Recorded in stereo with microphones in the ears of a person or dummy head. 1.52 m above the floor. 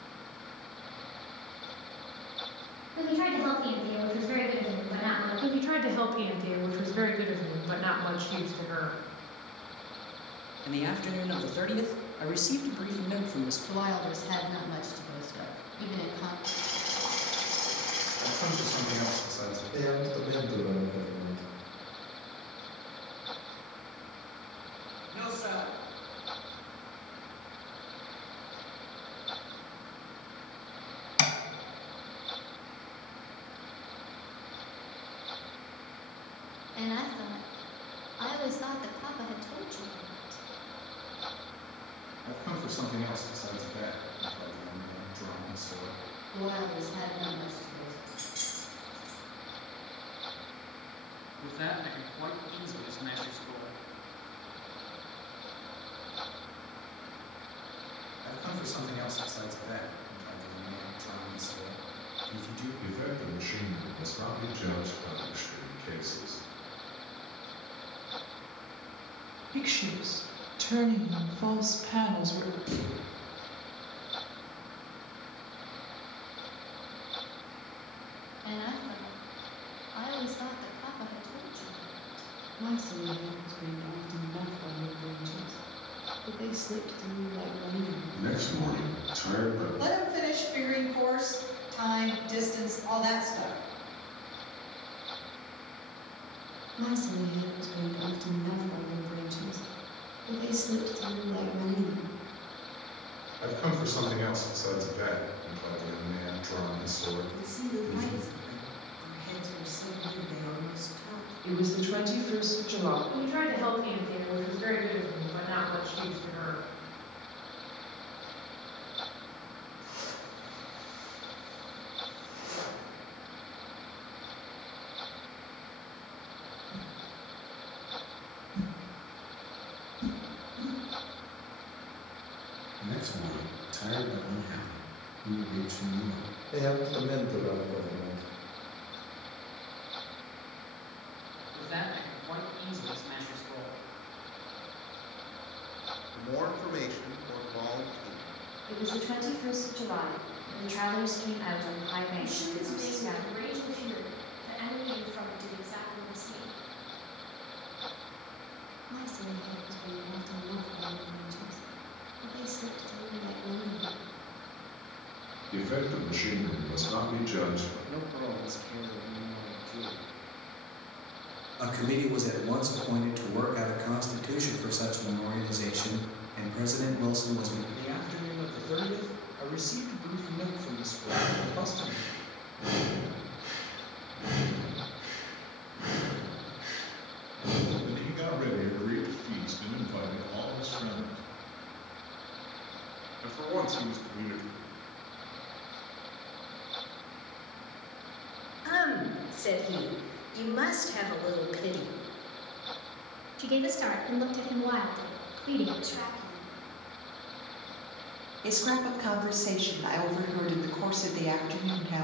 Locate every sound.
3.0 s a woman speaking: 60° right (ahead or behind), 1.0 m
5.4 s a woman speaking: 90° right, 0.7 m
10.7 s a man speaking: 40° left (ahead or behind), 0.6 m
13.7 s a woman speaking: 65° left (ahead or behind), 0.9 m
16.4 s boiling: 5° left (ahead or behind), 0.7 m
18.2 s a man speaking: 35° right (ahead or behind), 1.1 m
19.7 s a man speaking: 70° right (ahead or behind), 1.4 m
25.1 s a man speaking: 40° right (ahead or behind), 0.9 m
31.2 s tapping: 70° left (ahead or behind), 0.9 m
36.8 s a woman speaking: 10° left (ahead or behind), 0.6 m
42.3 s a man speaking: 5° right (ahead or behind), 0.8 m
46.3 s a woman speaking: 15° right (ahead or behind), 1.4 m
48.1 s keys jangling: 25° right (ahead or behind), 1.6 m
51.4 s a man speaking: 50° left (ahead or behind), 0.7 m
58.2 s a man speaking: 80° right, 1.1 m
62.8 s a man speaking: 70° right (ahead or behind), 1.1 m
69.5 s a woman speaking: 60° right (ahead or behind), 0.5 m
72.7 s a thud: 65° right (ahead or behind), 1.7 m
78.4 s a woman speaking: 30° left (ahead or behind), 0.6 m
82.6 s a woman speaking: 15° right (ahead or behind), 0.6 m
88.1 s a man speaking: 60° right (ahead or behind), 1.3 m
89.8 s a woman speaking: 55° right (ahead or behind), 1.2 m
96.8 s a woman speaking: 80° right, 1.2 m
103.4 s a man speaking: 60° right (ahead or behind), 1.7 m
107.2 s a woman speaking: 70° right (ahead or behind), 1.2 m
111.4 s a woman speaking: 15° right (ahead or behind), 0.9 m
113.1 s a woman speaking: 70° right (ahead or behind), 1.4 m
119.8 s a zipper: 50° right (ahead or behind), 1.8 m
126.7 s a whoosh: 75° right (ahead or behind), 1.7 m
130.6 s a giggle: 35° right (ahead or behind), 1.8 m
132.8 s a man speaking: 35° right (ahead or behind), 1.2 m
136.5 s a man speaking: 15° left (ahead or behind), 0.6 m
141.5 s a man speaking: 20° right (ahead or behind), 1.0 m
146.2 s a man speaking: 55° left (ahead or behind), 0.5 m
148.7 s a woman speaking: 10° left (ahead or behind), 0.8 m
152.2 s a woman speaking: 60° right (ahead or behind), 0.8 m
158.9 s a woman speaking: 60° right (ahead or behind), 0.9 m
165.5 s a man speaking: 20° right (ahead or behind), 1.8 m
167.9 s a man speaking: 55° right (ahead or behind), 0.6 m
171.6 s a man speaking: 60° right (ahead or behind), 0.9 m
177.7 s a man speaking: centre (ahead or behind), 0.6 m
181.1 s breathing: 10° right (ahead or behind), 0.6 m
187.8 s a man speaking: 75° right (ahead or behind), 0.9 m
193.2 s a man speaking: 25° right (ahead or behind), 0.8 m
198.7 s a woman speaking: 75° left (ahead or behind), 0.6 m
203.4 s a woman speaking: 60° right (ahead or behind), 0.6 m
205.8 s a woman speaking: 45° right (ahead or behind), 0.9 m
208.4 s a woman speaking: 30° right (ahead or behind), 0.5 m